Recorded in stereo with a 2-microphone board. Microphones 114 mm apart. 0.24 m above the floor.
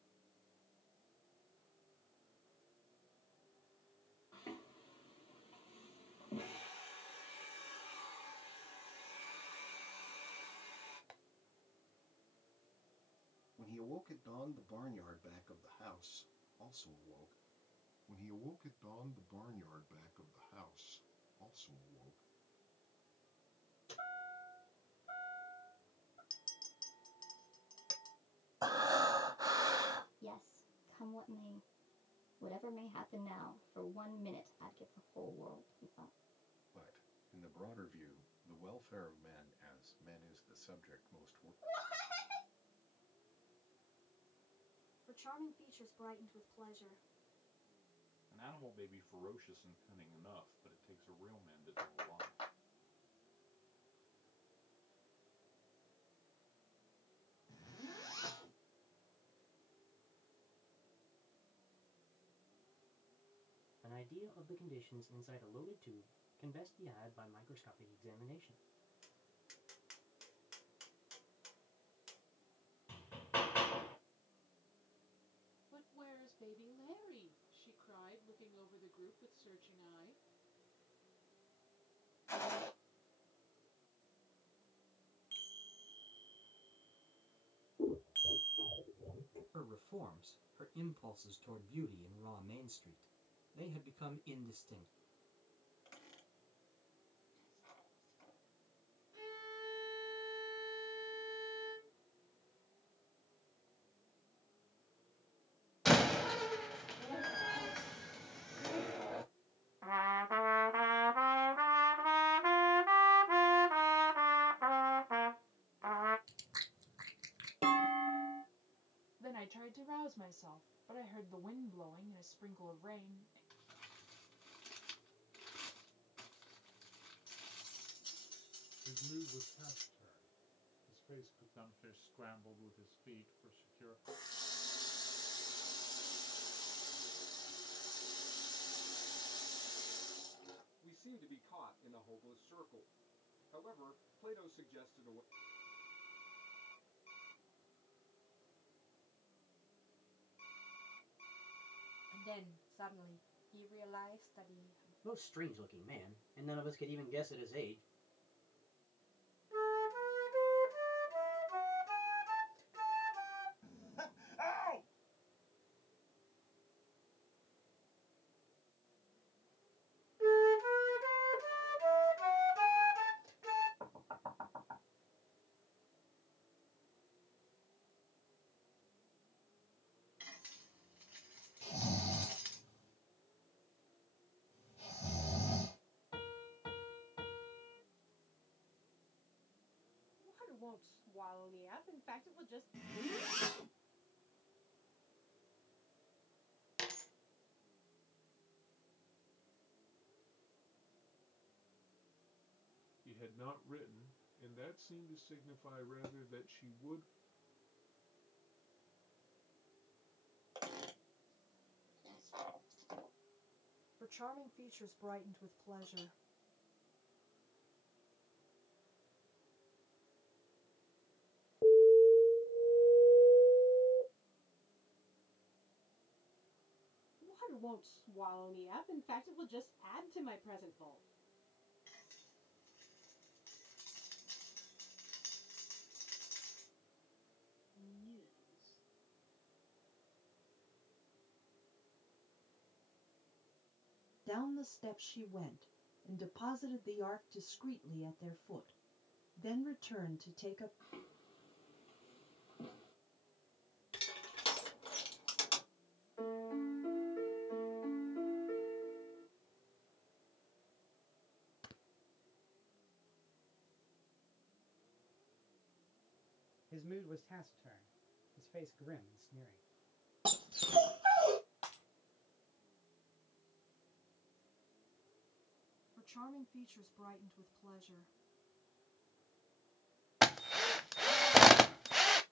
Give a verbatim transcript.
When he awoke at dawn, the barnyard back of the house also awoke. When he awoke at dawn, the barnyard back of the house also awoke. Yes, come what may. Whatever may happen now, for one minute I'd give the whole world, he thought. But, in the broader view, the welfare of men as men is the subject most worth. Her charming features brightened with pleasure. An animal may be ferocious and cunning enough, but it takes a real man to tell a lie. An idea of the conditions inside a loaded tube can best be had by microscopic examination. But where's baby Larry? She cried, looking over the group with searching eye. Her reforms, her impulses toward beauty in raw Main Street, they had become indistinct. Then I tried to rouse myself, but I heard the wind blowing and a sprinkle of rain. His mood was half-turned. His face could unfish scrambled with his feet for secure. We seem to be caught in a hopeless circle. However, Plato suggested a way. And then, suddenly, he realized that he... Most strange-looking man, and none of us could even guess at his age. Ow! Water won't swallow me up. In fact, it will just... He had not written, and that seemed to signify rather that she would... Her charming features brightened with pleasure. Water won't swallow me up. In fact, it will just add to my present bulk. News. Down the steps she went, and deposited the ark discreetly at their foot, then returned to take up... His mood was taciturn, his face grim and sneering. Her charming features brightened with pleasure.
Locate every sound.
4.3 s footsteps: 30° left (ahead or behind), 2 m; by 6.7 s 80° left, 2 m
6.4 s a hair dryer: 65° left (ahead or behind), 2.5 m
11.1 s tapping: 10° right (ahead or behind), 0.8 m
13.6 s a man speaking: 30° left (ahead or behind), 2.5 m
18.1 s a man speaking: 5° right (ahead or behind), 2 m
23.9 s a chime: 75° left (ahead or behind), 2 m
26.3 s a clink: 45° left (ahead or behind), 0.9 m
28.6 s breathing: 35° right (ahead or behind), 0.5 m
30.2 s a woman speaking: 60° left (ahead or behind), 2 m
36.7 s a man speaking: centre (ahead or behind), 1.6 m
41.6 s laughter: 20° left (ahead or behind), 1.5 m
45.1 s a woman speaking: 15° left (ahead or behind), 2.5 m
48.3 s a man speaking: 15° right (ahead or behind), 1.3 m
51.8 s a clap: 60° left (ahead or behind), 2.5 m
57.5 s a zipper: 35° left (ahead or behind), 0.8 m
63.8 s a man speaking: centre (ahead or behind), 1.7 m
69.0 s tapping: 5° right (ahead or behind), 1.6 m
72.9 s hammering: 20° left (ahead or behind), 2.5 m
75.7 s a woman speaking: 45° left (ahead or behind), 2 m
82.3 s a gunshot: 25° left (ahead or behind), 0.9 m
85.3 s a chime: 20° left (ahead or behind), 0.9 m
87.8 s scissors: 45° left (ahead or behind), 1.1 m
89.5 s a man speaking: 60° right (ahead or behind), 2 m
95.8 s a squeak: 35° left (ahead or behind), 2.5 m
99.1 s a violin: 40° right (ahead or behind), 1.3 m
105.8 s a door slam: centre (ahead or behind), 0.8 m
109.8 s a trumpet: 25° right (ahead or behind), 0.7 m
116.3 s chewing: 35° right (ahead or behind), 0.6 m
117.6 s a clunk: 80° right, 1.1 m
119.2 s a woman speaking: 40° right (ahead or behind), 1.9 m
123.5 s crumpling: 5° left (ahead or behind), 2.5 m
127.3 s cutlery clinking: 45° left (ahead or behind), 1.9 m
128.8 s a man speaking: 50° left (ahead or behind), 2.5 m
131.6 s a man speaking: 15° right (ahead or behind), 1.4 m
134.1 s a running tap: 40° left (ahead or behind), 1.0 m
140.8 s a man speaking: 65° left (ahead or behind), 2.5 m
145.3 s typing on a keyboard: 65° left (ahead or behind), 3 m
152.1 s a woman speaking: 40° left (ahead or behind), 2.0 m
155.0 s a man speaking: 30° left (ahead or behind), 1.8 m
159.5 s a flute: 30° right (ahead or behind), 0.8 m
163.6 s laughter: 25° left (ahead or behind), 1.2 m
170.2 s a flute: 30° right (ahead or behind), 1.2 m
173.8 s knocking: 40° right (ahead or behind), 1.5 m
180.2 s cutlery clinking: 15° right (ahead or behind), 1.1 m
181.6 s snoring: 75° left (ahead or behind), 3 m
186.1 s a piano: 40° left (ahead or behind), 2.5 m
190.2 s a woman speaking: 15° left (ahead or behind), 1.7 m
192.7 s a zipper: 10° left (ahead or behind), 1.3 m
196.8 s a dropped coin: 5° left (ahead or behind), 0.8 m
203.1 s a man speaking: 10° left (ahead or behind), 1.7 m
206.0 s a thud: 35° right (ahead or behind), 0.9 m
210.6 s a squeak: 40° right (ahead or behind), 0.8 m
214.0 s a woman speaking: 25° right (ahead or behind), 1.0 m
215.8 s a clink: 40° right (ahead or behind), 1.5 m
221.6 s an alarm: 45° left (ahead or behind), 0.9 m
227.2 s a woman speaking: 65° left (ahead or behind), 2.5 m
231.9 s cutlery clinking: 20° left (ahead or behind), 1.1 m
237.7 s a woman speaking: 65° left (ahead or behind), 2.5 m
244.3 s a woman speaking: 30° left (ahead or behind), 1.4 m
250.8 s footsteps: 25° left (ahead or behind), 1.5 m; by 252.9 s 40° left (ahead or behind), 1.9 m
253.9 s crushing: 55° left (ahead or behind), 1.9 m
256.2 s a piano: 30° left (ahead or behind), 1.4 m
261.6 s snoring: 45° left (ahead or behind), 0.5 m
266.7 s a man speaking: 5° right (ahead or behind), 1.0 m
270.2 s a dog barking: 55° right (ahead or behind), 0.7 m
271.6 s breaking glass: 85° left, 2.5 m
276.0 s a woman speaking: 5° left (ahead or behind), 2.5 m
280.2 s a drill: centre (ahead or behind), 0.6 m